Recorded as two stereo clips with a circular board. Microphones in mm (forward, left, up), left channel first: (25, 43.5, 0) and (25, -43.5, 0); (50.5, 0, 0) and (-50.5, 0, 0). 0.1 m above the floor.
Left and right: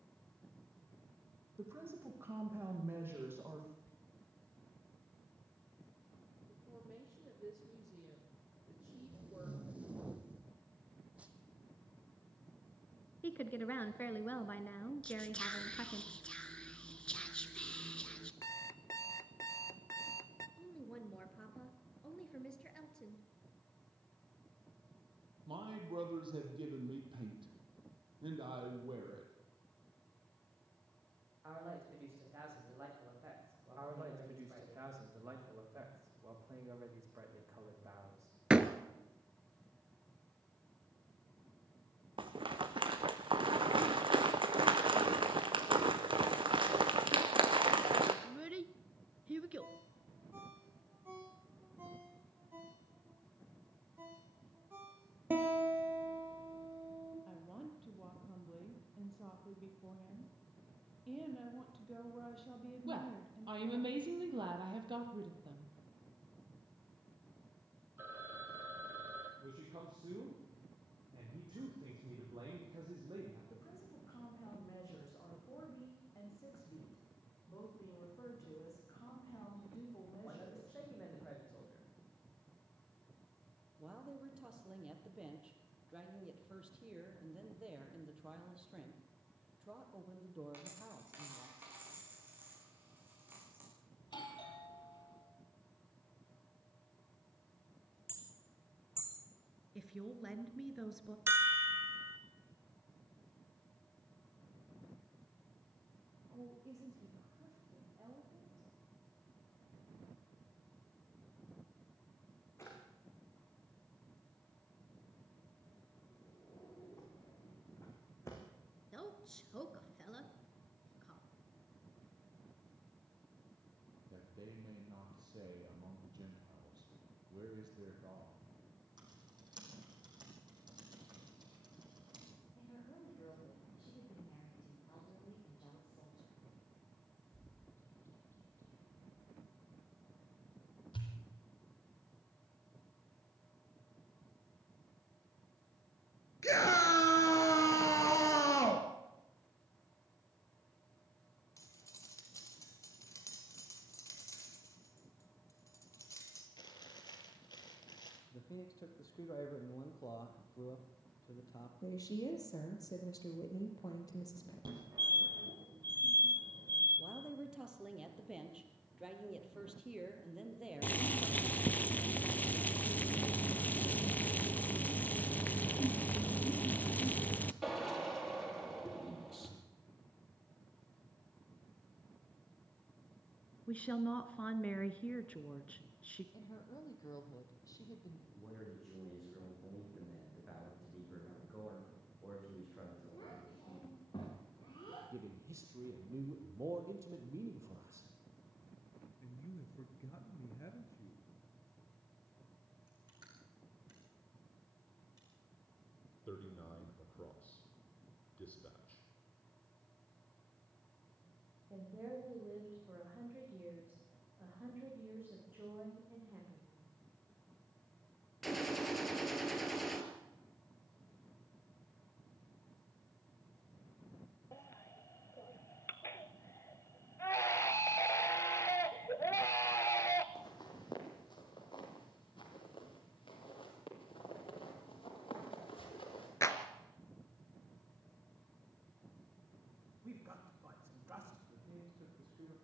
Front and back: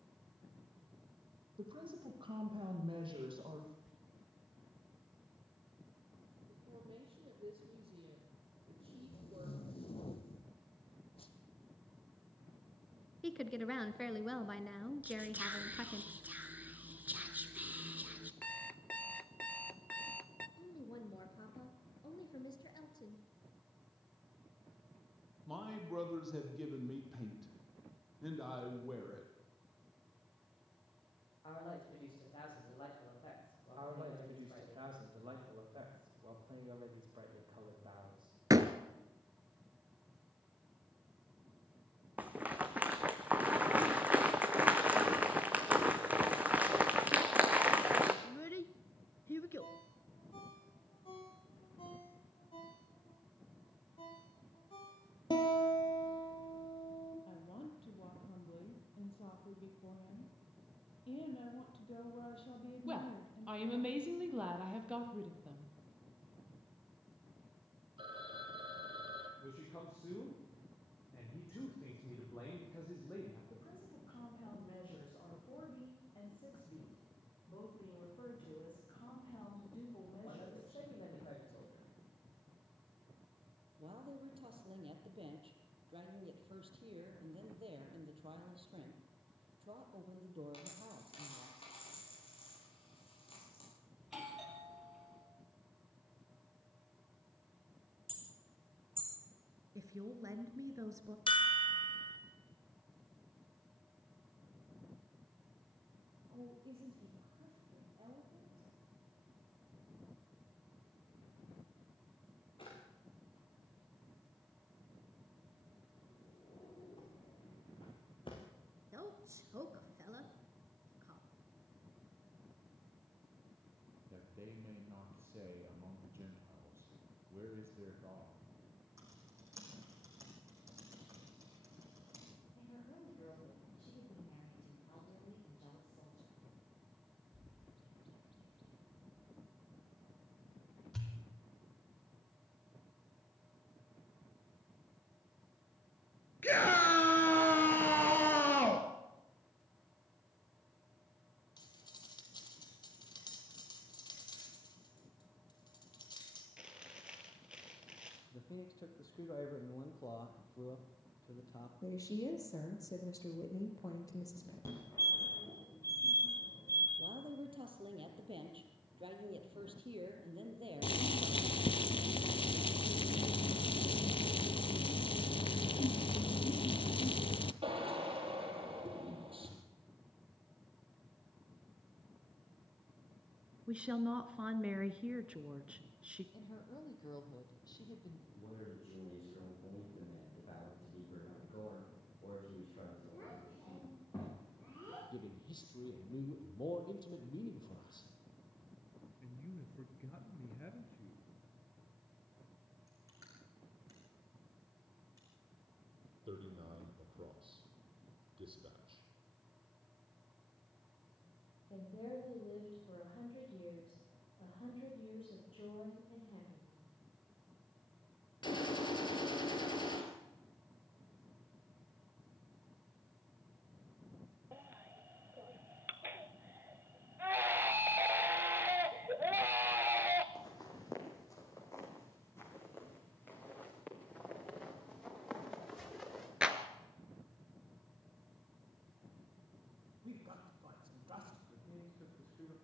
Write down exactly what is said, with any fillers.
The principal compound measures are... The formation of this museum, the chief work... He could get around fairly well by now, Jerry having second. Judgment. Only one more, Papa. Only for Mister Elton. My brothers have given me paint, and I wear it. I would like to produce a thousand delightful effects. I would like to produce a thousand delightful effects while playing over these brightly colored boughs. Ready? Here we go. I want to walk humbly and softly before him, and I want to go where I shall be admired. Well, I am amazingly glad I have got rid of them. Will she come soon? And he too thinks me to blame because his lady... The principal compound measures are four beat and six beat, both being referred to as compound duple measures. While they were tussling at the bench, dragging it first here and then there in the trial of strength, Trot opened the door of the house and walked. If you'll lend me those books... Oh, isn't he perfect and elegant? Don't choke a fella. Cough. That they may not say among the Gentiles, where is their God? In her early girlhood, she had been married to an elderly and jealous soldier. The phoenix took the screwdriver in one claw and flew up to the top. There she is, sir, said Mister Whitney, pointing to Missus Pepper. While they were tussling at the bench, dragging it first here and then there... We shall not find Mary here, George. She... In her early girlhood, she had been... Where did Julius grow old and then devour his deeper gore, or did he try to lie to him? Giving history a new and more intimate meaning for us. And you have forgotten me, haven't you? thirty-nine across. Dispatch. And there they lived for a hundred years, a hundred years of joy and happiness. We've got to find some dust. The phoenix took the screwdriver.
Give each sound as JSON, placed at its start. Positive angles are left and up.
{"t": 1.6, "sound": "a woman speaking", "azimuth_deg": -155, "distance_m": 5.0}
{"t": 3.9, "sound": "whispering", "azimuth_deg": 100, "distance_m": 1.3}
{"t": 6.5, "sound": "a woman speaking", "azimuth_deg": -160, "distance_m": 3.5}
{"t": 8.8, "sound": "tape being pulled", "azimuth_deg": -15, "distance_m": 1.6}
{"t": 13.2, "sound": "a woman speaking", "azimuth_deg": 80, "distance_m": 1.1}
{"t": 15.0, "sound": "whispering", "azimuth_deg": 145, "distance_m": 1.1}
{"t": 18.4, "sound": "an alarm clock", "azimuth_deg": 70, "distance_m": 0.6}
{"t": 20.6, "sound": "a woman speaking", "azimuth_deg": 15, "distance_m": 2.5}
{"t": 25.5, "sound": "a man speaking", "azimuth_deg": -90, "distance_m": 3.5}
{"t": 31.4, "sound": "a man speaking", "azimuth_deg": -30, "distance_m": 8.5}
{"t": 33.8, "sound": "a man speaking", "azimuth_deg": -145, "distance_m": 6.5}
{"t": 38.5, "sound": "a door slam", "azimuth_deg": -160, "distance_m": 1.1}
{"t": 42.2, "sound": "a rattle", "azimuth_deg": -105, "distance_m": 1.4}
{"t": 48.2, "sound": "a child speaking", "azimuth_deg": -30, "distance_m": 0.8}
{"t": 49.6, "sound": "a ringtone", "azimuth_deg": -25, "distance_m": 4.0}
{"t": 55.3, "sound": "a guitar", "azimuth_deg": -25, "distance_m": 3.0}
{"t": 57.3, "sound": "a woman speaking", "azimuth_deg": 0, "distance_m": 2.5}
{"t": 62.9, "sound": "a woman speaking", "azimuth_deg": -100, "distance_m": 3.0}
{"t": 68.0, "sound": "a phone ringing", "azimuth_deg": -150, "distance_m": 2.5}
{"t": 69.4, "sound": "a man speaking", "azimuth_deg": -65, "distance_m": 5.0}
{"t": 73.5, "sound": "a woman speaking", "azimuth_deg": 35, "distance_m": 9.0}
{"t": 80.2, "sound": "a man speaking", "azimuth_deg": 15, "distance_m": 7.0}
{"t": 83.8, "sound": "a woman speaking", "azimuth_deg": -165, "distance_m": 3.5}
{"t": 90.5, "sound": "a dropped coin", "azimuth_deg": -20, "distance_m": 8.0}
{"t": 94.0, "sound": "a doorbell", "azimuth_deg": 95, "distance_m": 4.0}
{"t": 98.1, "sound": "hammering", "azimuth_deg": 155, "distance_m": 2.5}
{"t": 99.8, "sound": "a woman speaking", "azimuth_deg": -175, "distance_m": 1.9}
{"t": 101.3, "sound": "a chime", "azimuth_deg": -25, "distance_m": 0.8}
{"t": 106.3, "sound": "a woman speaking", "azimuth_deg": -150, "distance_m": 4.0}
{"t": 112.6, "sound": "a drawer", "azimuth_deg": 35, "distance_m": 4.5}
{"t": 118.9, "sound": "a woman speaking", "azimuth_deg": 170, "distance_m": 1.8}
{"t": 124.1, "sound": "a man speaking", "azimuth_deg": -120, "distance_m": 2.5}
{"t": 129.0, "sound": "typing on a keyboard", "azimuth_deg": -120, "distance_m": 6.0}
{"t": 132.6, "sound": "a woman speaking", "azimuth_deg": 35, "distance_m": 7.0}
{"t": 137.3, "sound": "a bird", "azimuth_deg": 30, "distance_m": 3.5}
{"t": 140.9, "sound": "a pop", "azimuth_deg": 85, "distance_m": 3.5}
{"t": 146.4, "sound": "a scream", "azimuth_deg": 60, "distance_m": 2.0}
{"t": 151.6, "sound": "cutlery clinking", "azimuth_deg": 40, "distance_m": 1.9}
{"t": 156.6, "sound": "chewing", "azimuth_deg": 100, "distance_m": 2.0}
{"t": 158.3, "sound": "a man speaking", "azimuth_deg": 50, "distance_m": 3.0}
{"t": 161.8, "sound": "a woman speaking", "azimuth_deg": 50, "distance_m": 3.5}
{"t": 164.7, "sound": "a fire alarm", "azimuth_deg": -60, "distance_m": 6.0}
{"t": 167.0, "sound": "a woman speaking", "azimuth_deg": -170, "distance_m": 3.0}
{"t": 170.8, "sound": "boiling", "azimuth_deg": 20, "distance_m": 0.5}
{"t": 177.6, "sound": "a drill", "azimuth_deg": -175, "distance_m": 4.0}
{"t": 183.7, "sound": "a woman speaking", "azimuth_deg": 130, "distance_m": 1.2}
{"t": 186.3, "sound": "a woman speaking", "azimuth_deg": 45, "distance_m": 3.0}
{"t": 188.3, "sound": "a man speaking", "azimuth_deg": 5, "distance_m": 8.0}
{"t": 193.1, "sound": "a child speaking", "azimuth_deg": 50, "distance_m": 7.0}
{"t": 195.1, "sound": "a man speaking", "azimuth_deg": -35, "distance_m": 2.5}
{"t": 199.2, "sound": "a man speaking", "azimuth_deg": 60, "distance_m": 2.0}
{"t": 202.9, "sound": "crushing", "azimuth_deg": -125, "distance_m": 7.0}
{"t": 206.3, "sound": "a man speaking", "azimuth_deg": 160, "distance_m": 3.5}
{"t": 211.7, "sound": "a woman speaking", "azimuth_deg": -25, "distance_m": 8.0}
{"t": 218.4, "sound": "a gunshot", "azimuth_deg": 0, "distance_m": 2.5}
{"t": 224.5, "sound": "a baby crying", "azimuth_deg": 125, "distance_m": 0.7}
{"t": 230.3, "sound": "footsteps", "azimuth_deg": 50, "distance_m": 4.5}
{"t": 236.4, "sound": "a clap", "azimuth_deg": 110, "distance_m": 1.4}
{"t": 240.0, "sound": "a man speaking", "azimuth_deg": -150, "distance_m": 5.5}
{"t": 241.5, "sound": "a man speaking", "azimuth_deg": -70, "distance_m": 4.5}